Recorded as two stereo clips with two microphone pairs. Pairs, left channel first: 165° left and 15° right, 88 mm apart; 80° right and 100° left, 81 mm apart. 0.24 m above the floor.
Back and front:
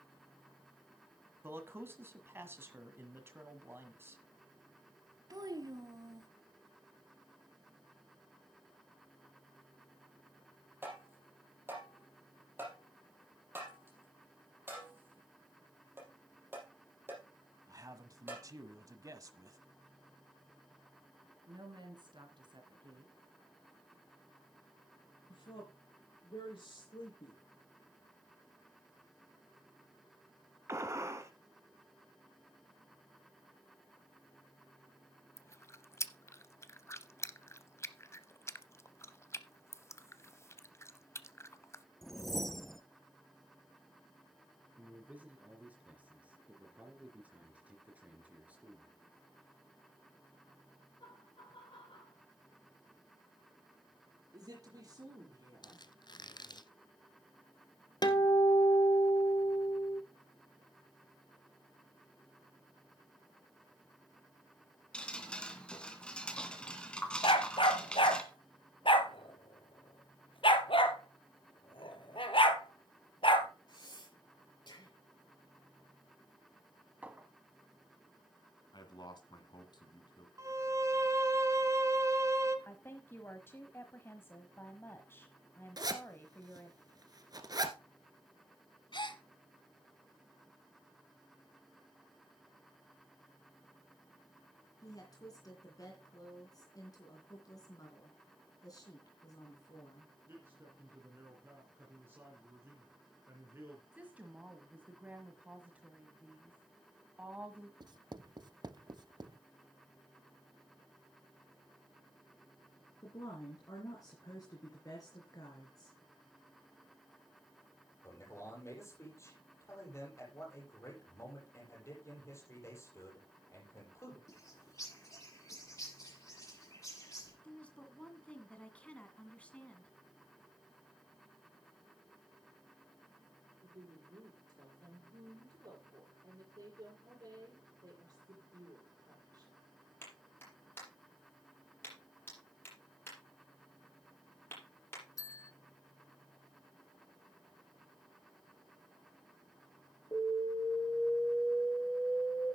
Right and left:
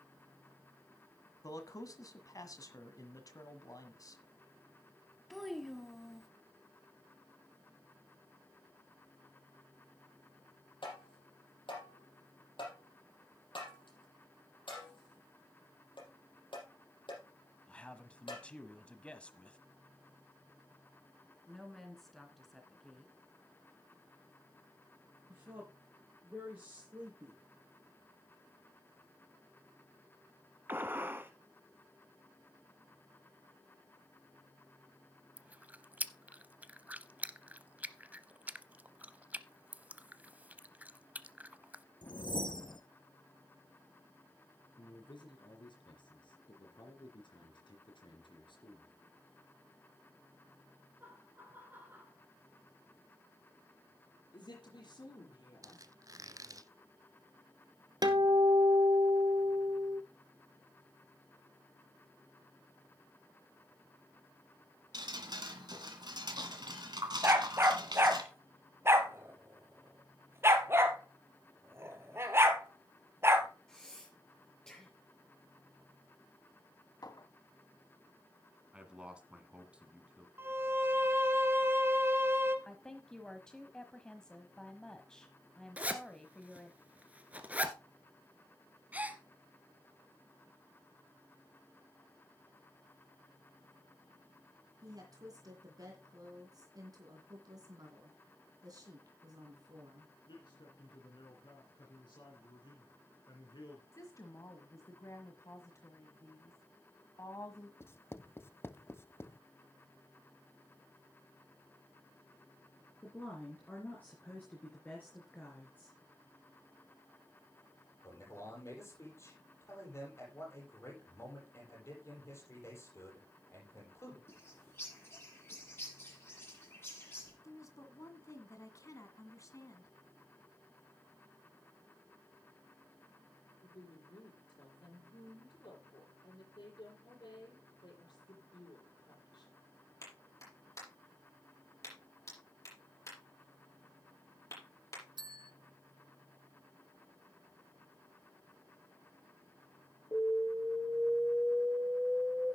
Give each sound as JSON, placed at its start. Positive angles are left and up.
{"t": 1.4, "sound": "a man speaking", "azimuth_deg": -65, "distance_m": 1.7}
{"t": 5.3, "sound": "a child speaking", "azimuth_deg": 10, "distance_m": 1.1}
{"t": 10.8, "sound": "tapping", "azimuth_deg": -75, "distance_m": 5.0}
{"t": 17.7, "sound": "a man speaking", "azimuth_deg": -15, "distance_m": 1.2}
{"t": 21.5, "sound": "a woman speaking", "azimuth_deg": 5, "distance_m": 3.0}
{"t": 25.3, "sound": "a woman speaking", "azimuth_deg": 165, "distance_m": 5.0}
{"t": 30.7, "sound": "a gunshot", "azimuth_deg": 40, "distance_m": 1.5}
{"t": 35.4, "sound": "chewing", "azimuth_deg": 155, "distance_m": 0.6}
{"t": 42.0, "sound": "a whoosh", "azimuth_deg": -105, "distance_m": 0.9}
{"t": 44.8, "sound": "a man speaking", "azimuth_deg": -85, "distance_m": 3.0}
{"t": 51.0, "sound": "laughter", "azimuth_deg": 165, "distance_m": 3.0}
{"t": 54.3, "sound": "a woman speaking", "azimuth_deg": -55, "distance_m": 7.0}
{"t": 55.6, "sound": "a squeak", "azimuth_deg": 140, "distance_m": 0.5}
{"t": 58.0, "sound": "a guitar", "azimuth_deg": 130, "distance_m": 1.2}
{"t": 64.9, "sound": "dripping", "azimuth_deg": 90, "distance_m": 2.0}
{"t": 67.2, "sound": "a dog barking", "azimuth_deg": 160, "distance_m": 1.4}
{"t": 73.7, "sound": "breathing", "azimuth_deg": -160, "distance_m": 5.0}
{"t": 77.0, "sound": "a clink", "azimuth_deg": -80, "distance_m": 1.1}
{"t": 78.7, "sound": "a man speaking", "azimuth_deg": 175, "distance_m": 2.0}
{"t": 80.4, "sound": "a violin", "azimuth_deg": 40, "distance_m": 1.5}
{"t": 82.7, "sound": "a woman speaking", "azimuth_deg": -155, "distance_m": 1.1}
{"t": 85.8, "sound": "a zipper", "azimuth_deg": 30, "distance_m": 1.4}
{"t": 88.9, "sound": "a gasp", "azimuth_deg": 170, "distance_m": 1.1}
{"t": 94.8, "sound": "a woman speaking", "azimuth_deg": 130, "distance_m": 3.0}
{"t": 100.3, "sound": "a man speaking", "azimuth_deg": -75, "distance_m": 2.5}
{"t": 103.9, "sound": "a woman speaking", "azimuth_deg": -75, "distance_m": 1.3}
{"t": 107.8, "sound": "writing", "azimuth_deg": -25, "distance_m": 0.5}
{"t": 113.0, "sound": "a woman speaking", "azimuth_deg": -150, "distance_m": 3.5}
{"t": 118.0, "sound": "a man speaking", "azimuth_deg": -135, "distance_m": 8.0}
{"t": 124.3, "sound": "a bird", "azimuth_deg": -140, "distance_m": 6.5}
{"t": 127.4, "sound": "a woman speaking", "azimuth_deg": -120, "distance_m": 1.9}
{"t": 133.6, "sound": "a woman speaking", "azimuth_deg": -55, "distance_m": 7.0}
{"t": 140.0, "sound": "a clap", "azimuth_deg": -130, "distance_m": 7.0}
{"t": 145.2, "sound": "a bell", "azimuth_deg": 120, "distance_m": 0.6}
{"t": 150.1, "sound": "an alarm", "azimuth_deg": -130, "distance_m": 7.0}